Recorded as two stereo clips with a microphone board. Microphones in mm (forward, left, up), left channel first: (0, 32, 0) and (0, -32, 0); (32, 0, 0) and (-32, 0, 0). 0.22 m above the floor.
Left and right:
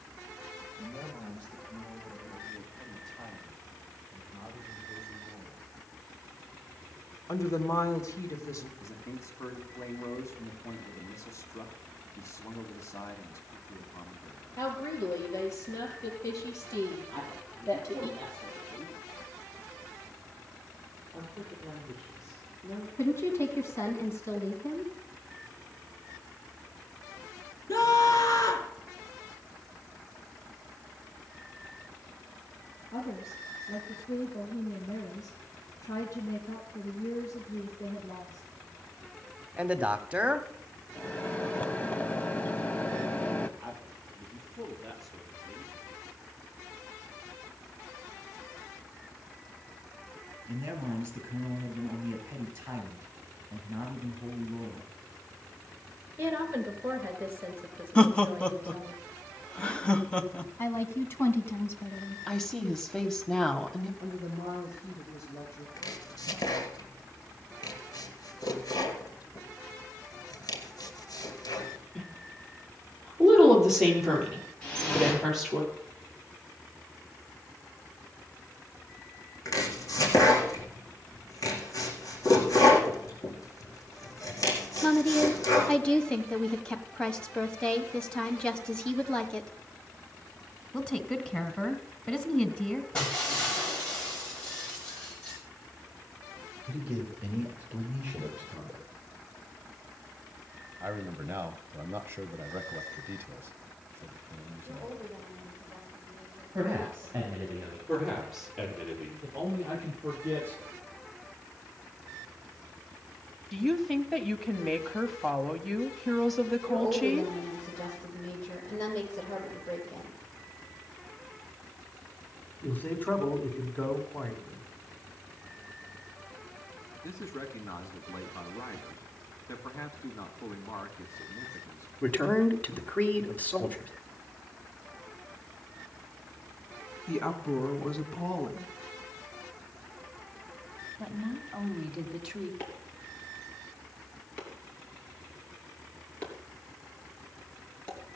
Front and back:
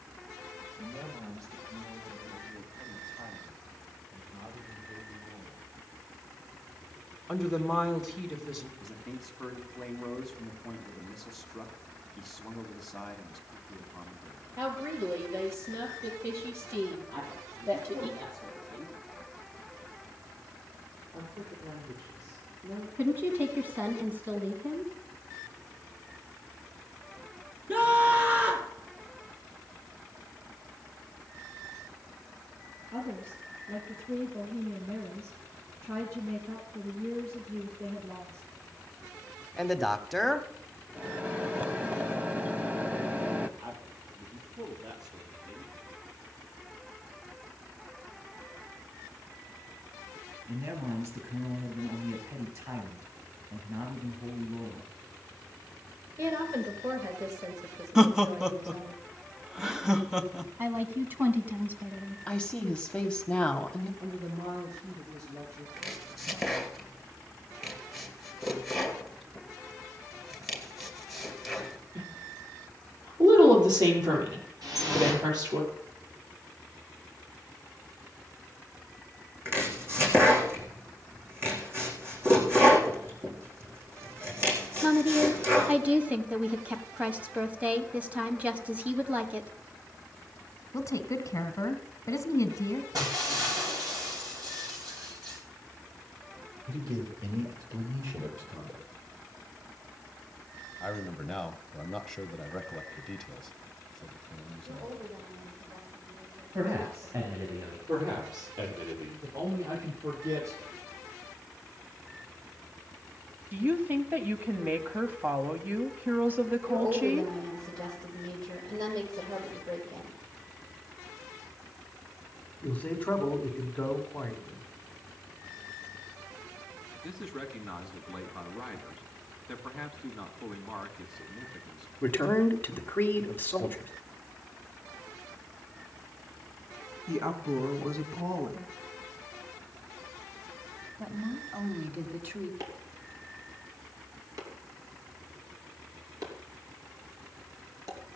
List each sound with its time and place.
0.8 s a man speaking: 145° left, 7 m; by 5.6 s 155° right, 7.5 m
7.3 s a woman speaking: 95° left, 2 m
8.8 s a man speaking: 85° left, 1.9 m
14.6 s a woman speaking: 130° left, 5 m
17.1 s a man speaking: 165° left, 6 m
21.1 s a woman speaking: 170° right, 5 m
23.0 s a woman speaking: 125° left, 2.5 m
27.7 s a scream: 115° left, 3 m
32.9 s a woman speaking: 130° left, 3.5 m
39.6 s a man speaking: 85° right, 1.0 m
41.0 s a microwave: 130° left, 0.8 m
43.6 s a man speaking: 175° right, 4 m
50.5 s a man speaking: 145° right, 4 m
56.2 s a woman speaking: 150° right, 3 m
58.0 s laughter: 110° left, 1.0 m
60.6 s a woman speaking: 130° left, 1.8 m
62.3 s a woman speaking: 25° left, 1.0 m
64.0 s a woman speaking: 135° left, 5.5 m
65.8 s chopping: 90° left, 2 m
72.0 s a woman speaking: 175° right, 7 m
74.6 s dripping: 165° left, 6 m
79.5 s chopping: 125° left, 4 m
84.8 s a woman speaking: 145° left, 1.5 m
90.7 s a woman speaking: 20° left, 1.7 m
92.9 s breaking glass: 165° left, 9.5 m
96.7 s a man speaking: 155° right, 4 m
100.8 s a man speaking: 85° right, 1.1 m
104.7 s a woman speaking: 160° right, 8.5 m
106.5 s a man speaking: 145° right, 3.5 m
107.9 s a man speaking: 170° right, 6 m
109.2 s a man speaking: 145° right, 9 m
113.5 s a woman speaking: straight behind, 1.2 m
116.7 s a woman speaking: 160° left, 8.5 m
122.6 s a man speaking: 50° left, 1.9 m
127.0 s a man speaking: 100° left, 1.9 m
132.0 s a man speaking: 40° left, 1.5 m
137.1 s a woman speaking: 160° left, 1.9 m
141.0 s a woman speaking: 155° right, 1.4 m
142.6 s chopping: 160° left, 3 m